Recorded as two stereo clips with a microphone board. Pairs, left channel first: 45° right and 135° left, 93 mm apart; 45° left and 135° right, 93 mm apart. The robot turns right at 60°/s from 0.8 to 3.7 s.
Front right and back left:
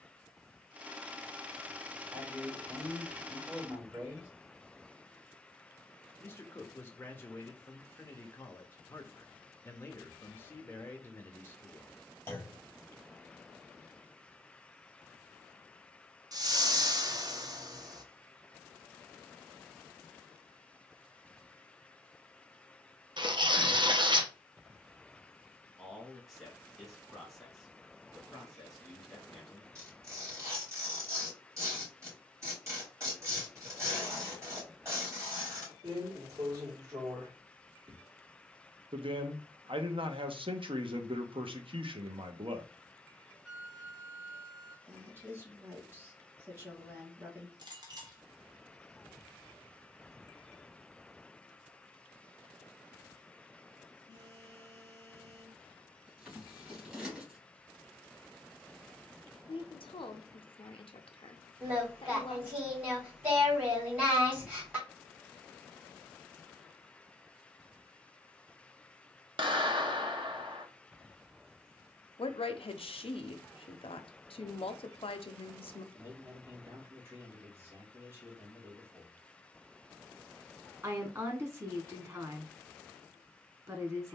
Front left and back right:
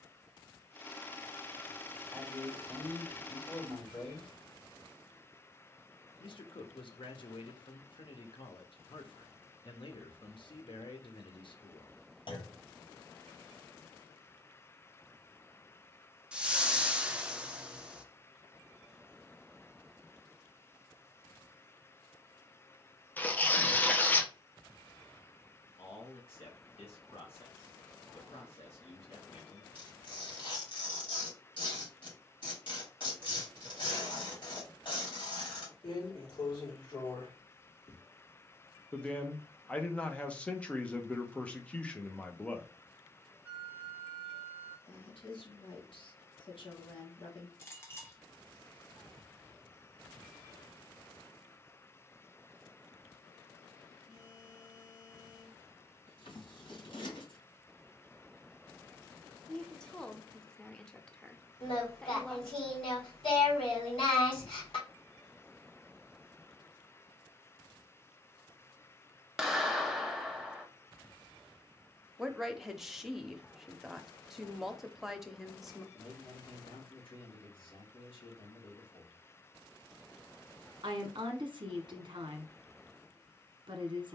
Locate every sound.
2.1 s a man speaking: 30° right, 3 m; by 4.3 s 65° left, 3 m
6.2 s a man speaking: 20° left, 1.0 m
12.3 s a clunk: 20° left, 1.1 m
16.3 s a whoosh: 150° left, 0.6 m
23.2 s tearing paper: 115° left, 0.6 m
25.8 s a man speaking: 45° left, 1.9 m
29.8 s tearing paper: 80° left, 3 m
35.8 s a drawer: 85° left, 3 m
38.9 s a man speaking: 120° left, 0.8 m
43.5 s a flute: 145° right, 0.8 m
44.9 s a woman speaking: 70° left, 1.8 m
47.6 s a clink: 105° left, 1.3 m
54.1 s a phone buzzing: 55° right, 1.3 m
56.1 s scissors: 55° left, 3 m
59.5 s a woman speaking: 35° right, 0.8 m
61.6 s singing: 65° left, 3 m
69.4 s a clap: 140° left, 0.9 m
72.2 s a woman speaking: 50° right, 0.8 m
75.9 s a man speaking: 70° left, 2 m
80.8 s a woman speaking: 170° right, 1.2 m